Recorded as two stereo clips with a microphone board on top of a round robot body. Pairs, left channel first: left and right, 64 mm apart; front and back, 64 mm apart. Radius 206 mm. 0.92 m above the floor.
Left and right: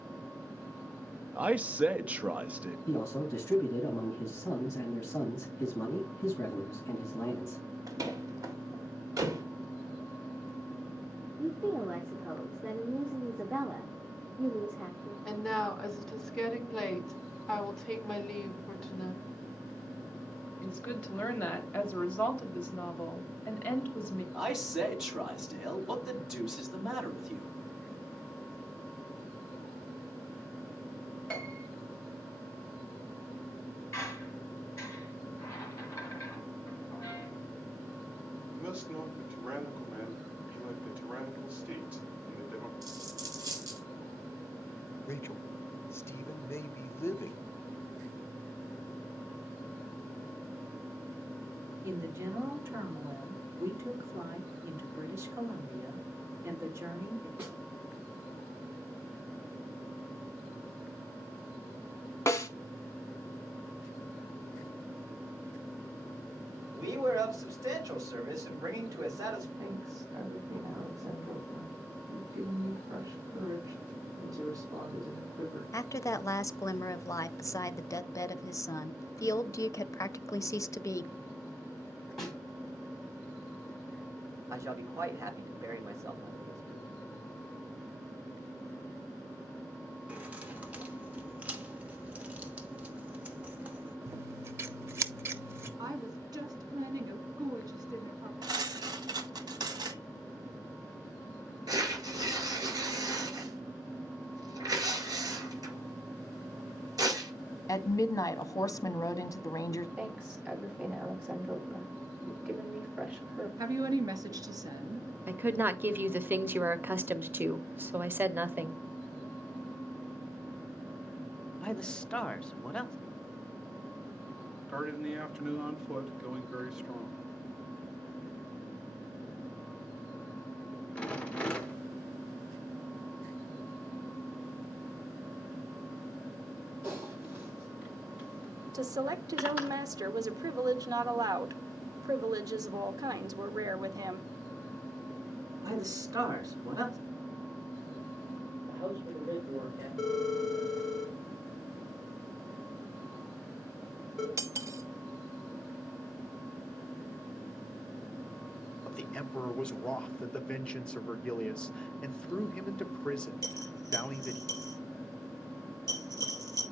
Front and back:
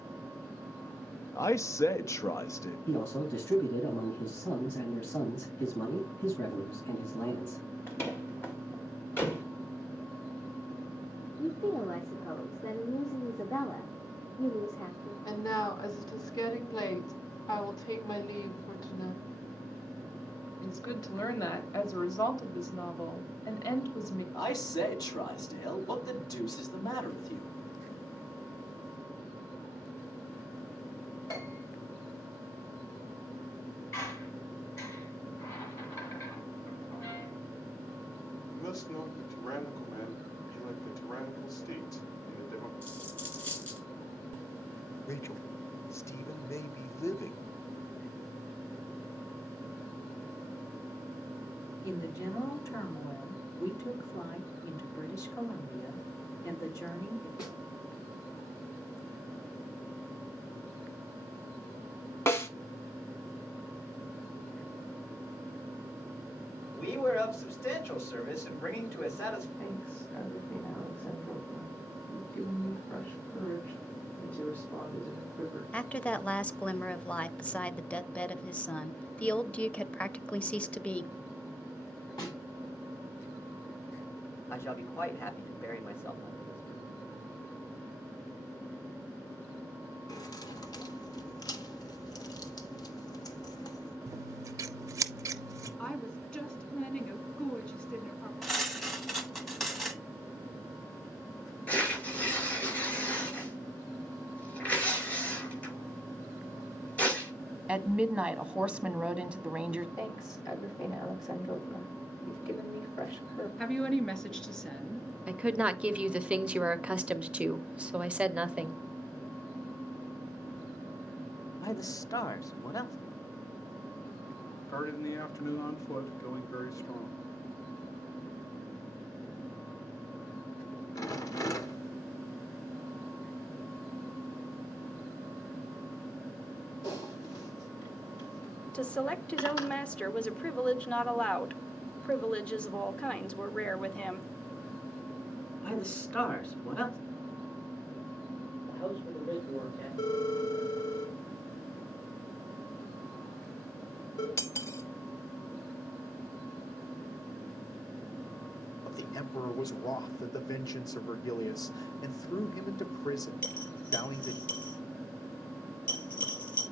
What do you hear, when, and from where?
1.4 s a man speaking: 25° right, 0.6 m
2.9 s a man speaking: 35° left, 2 m
7.9 s a door slam: 55° right, 1.7 m
11.4 s a woman speaking: 20° right, 2 m
15.2 s a woman speaking: 10° left, 2.5 m
20.6 s a woman speaking: 25° left, 2.5 m
24.3 s a man speaking: 10° right, 3 m
31.3 s a piano: 15° left, 4 m
33.9 s a squeak: 40° left, 1.7 m
38.5 s a man speaking: 20° right, 3.5 m
42.8 s a dropped coin: 65° right, 4 m
45.1 s a man speaking: 40° left, 0.8 m
51.8 s a woman speaking: 40° right, 2.5 m
57.4 s a snare drum: 25° right, 5 m
62.3 s a snare drum: 45° left, 1.5 m
66.7 s a man speaking: 50° right, 4 m
69.6 s a woman speaking: 65° right, 3 m
75.7 s a woman speaking: 65° left, 0.7 m
82.2 s a snare drum: 5° left, 4 m
84.5 s a man speaking: 50° right, 1.8 m
90.1 s keys jangling: 20° right, 1.2 m
94.1 s scissors: 140° right, 0.5 m
95.8 s a woman speaking: 70° right, 2.5 m
98.4 s cutlery clinking: 90° right, 1.1 m
101.7 s tearing paper: 65° right, 5 m
107.7 s a woman speaking: 105° left, 0.7 m
110.0 s a woman speaking: 20° right, 3 m
113.6 s a woman speaking: 80° right, 1.9 m
115.3 s a woman speaking: 120° right, 0.9 m
121.6 s a man speaking: 15° left, 0.9 m
124.7 s a man speaking: 10° right, 1.4 m
130.9 s a rattle: 20° left, 1.3 m
136.8 s typing on a keyboard: 20° right, 0.6 m
138.7 s a woman speaking: 75° right, 0.9 m
145.6 s a man speaking: 65° right, 3 m
148.7 s a man speaking: 50° right, 3.5 m
150.0 s a phone ringing: 5° right, 2 m
154.4 s cutlery clinking: 45° right, 0.6 m
158.8 s a man speaking: 15° left, 0.9 m
163.4 s a dropped coin: 65° right, 4 m